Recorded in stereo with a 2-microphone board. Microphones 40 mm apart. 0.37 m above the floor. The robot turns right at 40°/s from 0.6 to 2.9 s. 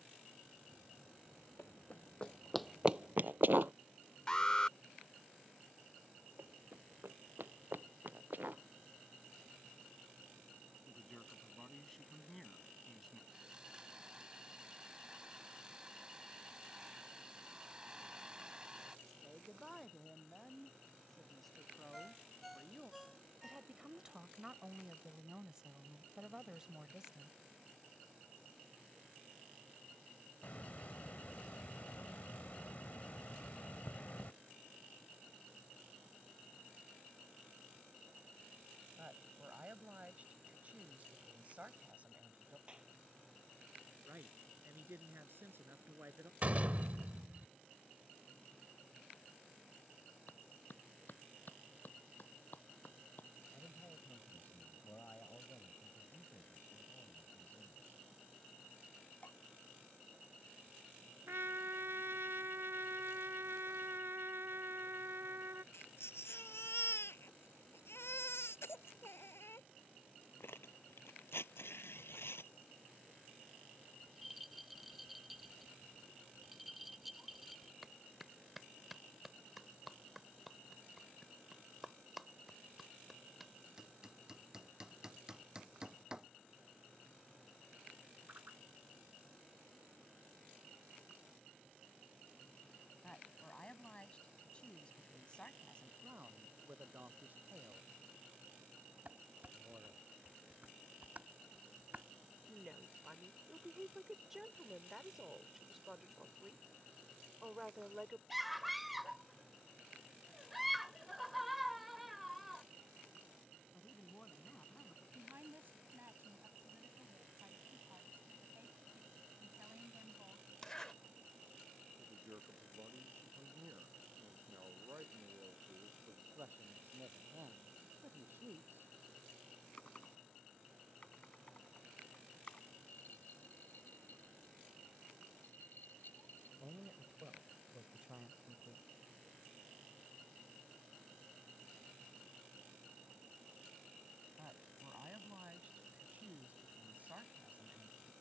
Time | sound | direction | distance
1.6 | running footsteps | 60° left (ahead or behind) | ?
4.3 | an alarm | 20° left (ahead or behind) | ?
6.4 | running footsteps | 75° right (ahead or behind) | ?
10.9 | a man speaking | centre (ahead or behind) | ?
13.3 | sawing | 20° right (ahead or behind) | ?
19.1 | a woman speaking | 5° left (ahead or behind) | ?
21.9 | a ringtone | centre (ahead or behind) | ?
23.4 | a woman speaking | 15° right (ahead or behind) | ?
30.4 | a hiss | 40° left (ahead or behind) | ?
39.0 | a woman speaking | 40° right (ahead or behind) | ?
42.7 | a clap | 25° right (ahead or behind) | ?
44.0 | a man speaking | 65° right (ahead or behind) | ?
46.4 | a door slam | 40° right (ahead or behind) | ?
50.3 | a clap | 50° left (ahead or behind) | ?
53.5 | a man speaking | 60° left (ahead or behind) | ?
59.2 | dripping | 45° left (ahead or behind) | ?
61.3 | a trumpet | 80° right | ?
65.7 | a baby crying | 85° left | ?
70.4 | tearing paper | 75° left (ahead or behind) | ?
74.1 | a rattle | 5° right (ahead or behind) | ?
77.8 | a clap | centre (ahead or behind) | ?
83.8 | hammering | 15° right (ahead or behind) | ?
88.3 | a whoosh | 45° right (ahead or behind) | ?
93.0 | a woman speaking | 25° left (ahead or behind) | ?
96.0 | a man speaking | 45° right (ahead or behind) | ?
99.0 | dishes clattering | 40° right (ahead or behind) | ?
102.5 | a woman speaking | 10° right (ahead or behind) | ?
108.3 | a scream | centre (ahead or behind) | ?
113.7 | a man speaking | 30° left (ahead or behind) | ?
115.2 | a woman speaking | 60° right (ahead or behind) | ?
120.6 | a zipper | 15° left (ahead or behind) | ?
122.0 | a man speaking | 80° right | ?
126.3 | a man speaking | 65° right (ahead or behind) | ?
129.8 | typing on a keyboard | 30° left (ahead or behind) | ?
132.7 | a rattle | 55° left (ahead or behind) | ?
136.6 | a man speaking | 25° right (ahead or behind) | ?
144.4 | a woman speaking | 40° right (ahead or behind) | ?